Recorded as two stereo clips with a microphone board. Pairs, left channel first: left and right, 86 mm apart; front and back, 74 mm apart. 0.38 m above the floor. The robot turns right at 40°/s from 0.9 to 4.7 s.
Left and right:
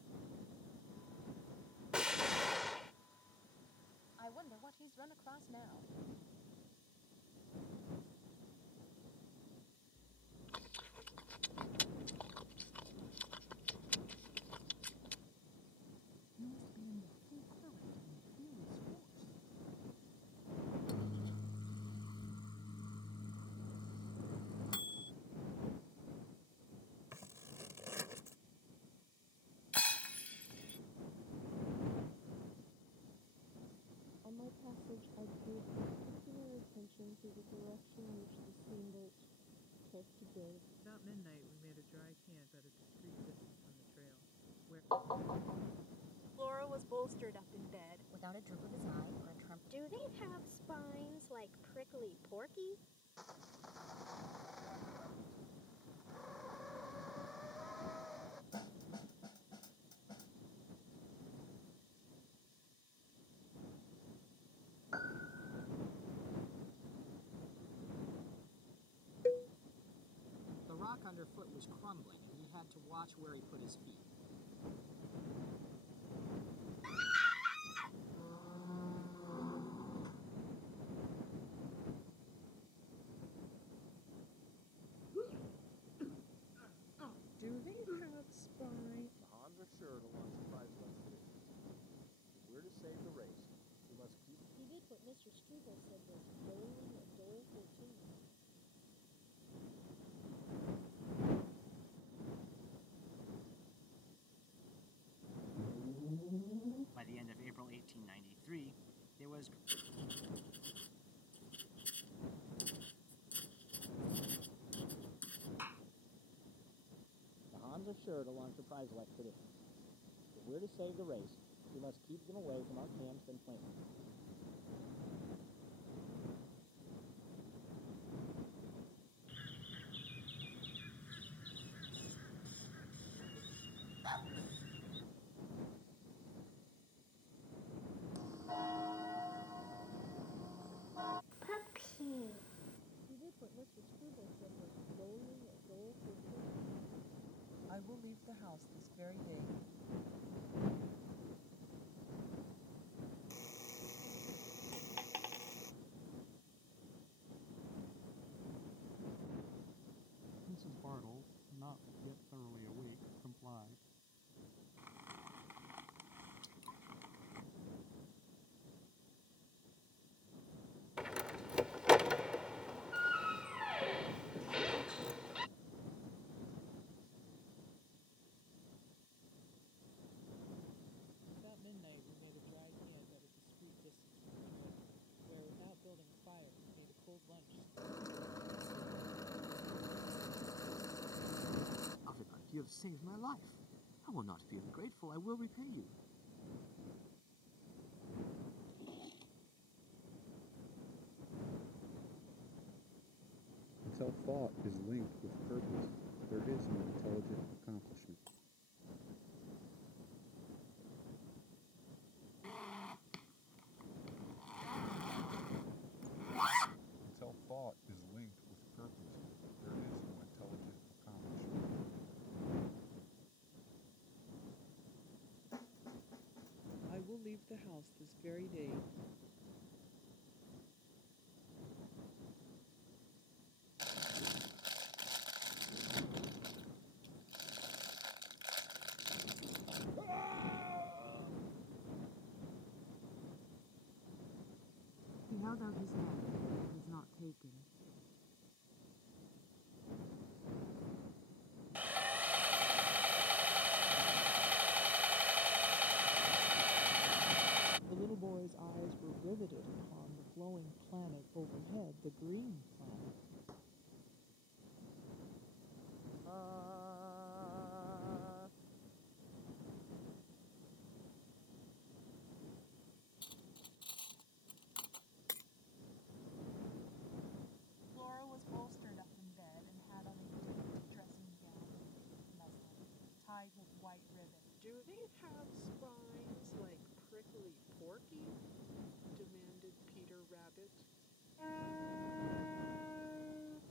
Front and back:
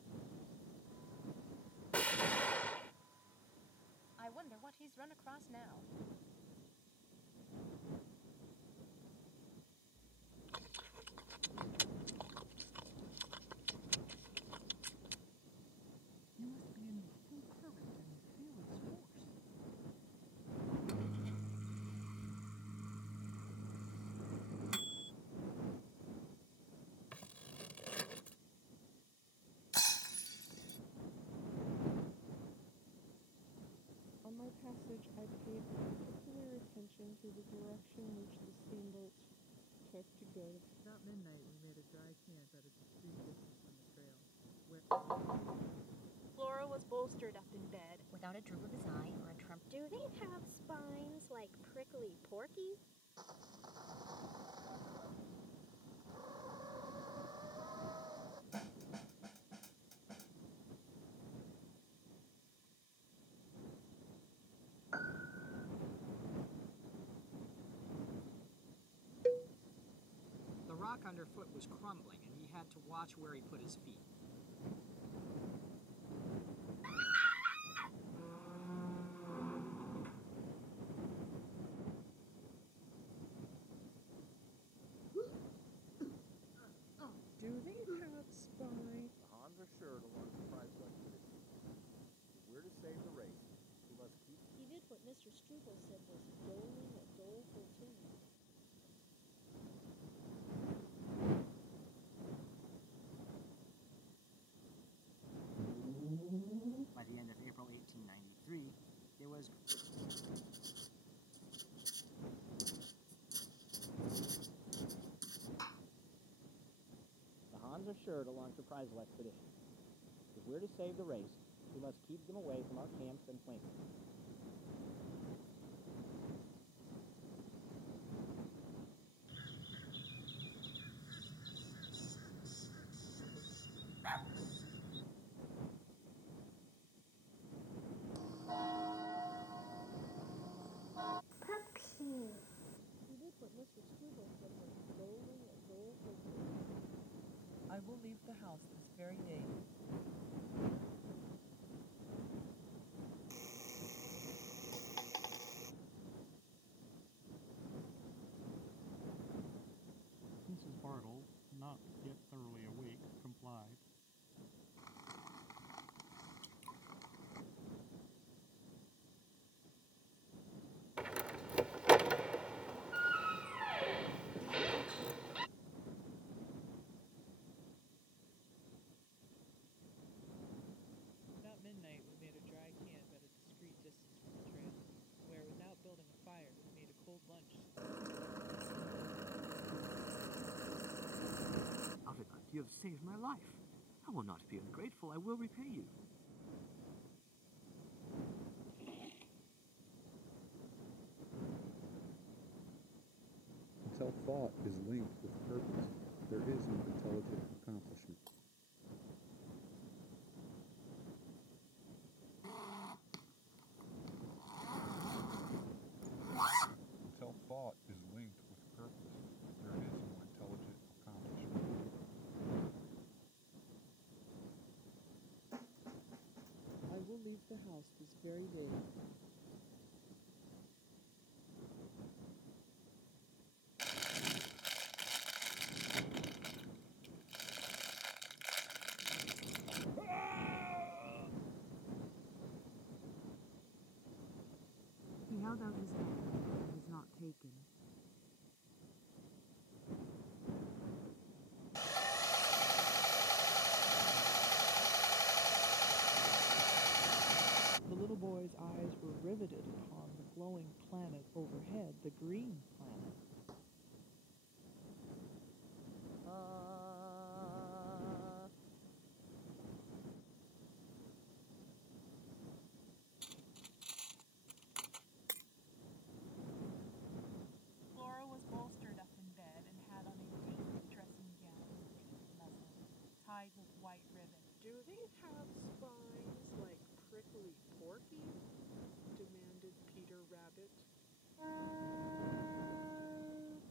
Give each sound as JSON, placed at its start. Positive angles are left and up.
{"t": 1.9, "sound": "an explosion", "azimuth_deg": -30}
{"t": 4.2, "sound": "a woman speaking", "azimuth_deg": 65}
{"t": 10.0, "sound": "chewing", "azimuth_deg": 145}
{"t": 16.4, "sound": "a woman speaking", "azimuth_deg": 105}
{"t": 20.7, "sound": "a microwave", "azimuth_deg": 95}
{"t": 27.1, "sound": "scissors", "azimuth_deg": -60}
{"t": 29.7, "sound": "breaking glass", "azimuth_deg": 20}
{"t": 34.2, "sound": "a woman speaking", "azimuth_deg": -95}
{"t": 40.8, "sound": "a woman speaking", "azimuth_deg": 10}
{"t": 44.9, "sound": "tapping", "azimuth_deg": 90}
{"t": 46.4, "sound": "a woman speaking", "azimuth_deg": -125}
{"t": 48.1, "sound": "a woman speaking", "azimuth_deg": -80}
{"t": 49.7, "sound": "a woman speaking", "azimuth_deg": 145}
{"t": 53.2, "sound": "sawing", "azimuth_deg": 180}
{"t": 58.5, "sound": "a snare drum", "azimuth_deg": 85}
{"t": 64.9, "sound": "a piano", "azimuth_deg": -135}
{"t": 69.2, "sound": "a cowbell", "azimuth_deg": 80}
{"t": 70.7, "sound": "a man speaking", "azimuth_deg": -85}
{"t": 76.8, "sound": "a scream", "azimuth_deg": -170}
{"t": 78.2, "sound": "a squeak", "azimuth_deg": 65}
{"t": 85.1, "sound": "a shout", "azimuth_deg": 15}
{"t": 87.4, "sound": "a woman speaking", "azimuth_deg": 135}
{"t": 89.2, "sound": "a man speaking", "azimuth_deg": -130}
{"t": 94.6, "sound": "a woman speaking", "azimuth_deg": -95}
{"t": 105.6, "sound": "a whoosh", "azimuth_deg": 135}
{"t": 107.0, "sound": "a man speaking", "azimuth_deg": 5}
{"t": 109.7, "sound": "writing", "azimuth_deg": 160}
{"t": 115.6, "sound": "a gunshot", "azimuth_deg": -30}
{"t": 117.5, "sound": "a man speaking", "azimuth_deg": -115}
{"t": 129.3, "sound": "a bird", "azimuth_deg": 20}
{"t": 134.0, "sound": "a dog barking", "azimuth_deg": -115}
{"t": 138.2, "sound": "a bell", "azimuth_deg": -140}
{"t": 141.3, "sound": "a child speaking", "azimuth_deg": 20}
{"t": 143.1, "sound": "a woman speaking", "azimuth_deg": -165}
{"t": 147.7, "sound": "a woman speaking", "azimuth_deg": -125}
{"t": 153.3, "sound": "a buzzer", "azimuth_deg": 140}
{"t": 154.7, "sound": "a dropped coin", "azimuth_deg": -30}
{"t": 160.5, "sound": "a man speaking", "azimuth_deg": -120}
{"t": 164.8, "sound": "crumpling", "azimuth_deg": -30}
{"t": 166.4, "sound": "dripping", "azimuth_deg": 55}
{"t": 171.0, "sound": "a door slam", "azimuth_deg": -145}
{"t": 181.4, "sound": "a woman speaking", "azimuth_deg": -80}
{"t": 187.8, "sound": "a drill", "azimuth_deg": 135}
{"t": 192.1, "sound": "a man speaking", "azimuth_deg": 115}
{"t": 198.7, "sound": "a drawer", "azimuth_deg": 65}
{"t": 203.8, "sound": "a man speaking", "azimuth_deg": -140}
{"t": 208.3, "sound": "breaking glass", "azimuth_deg": -150}
{"t": 212.4, "sound": "a zipper", "azimuth_deg": 15}
{"t": 217.1, "sound": "a man speaking", "azimuth_deg": 55}
{"t": 225.5, "sound": "a snare drum", "azimuth_deg": 135}
{"t": 226.9, "sound": "a woman speaking", "azimuth_deg": 180}
{"t": 233.8, "sound": "chewing", "azimuth_deg": -90}
{"t": 240.0, "sound": "a scream", "azimuth_deg": -125}
{"t": 245.3, "sound": "a woman speaking", "azimuth_deg": 50}
{"t": 251.8, "sound": "sawing", "azimuth_deg": -25}
{"t": 257.9, "sound": "a woman speaking", "azimuth_deg": -115}
{"t": 263.5, "sound": "a thud", "azimuth_deg": -145}
{"t": 266.3, "sound": "singing", "azimuth_deg": -150}
{"t": 273.2, "sound": "cutlery clinking", "azimuth_deg": 100}
{"t": 275.3, "sound": "breaking glass", "azimuth_deg": 135}
{"t": 277.9, "sound": "a woman speaking", "azimuth_deg": 60}
{"t": 284.6, "sound": "a woman speaking", "azimuth_deg": 25}
{"t": 291.4, "sound": "a flute", "azimuth_deg": 155}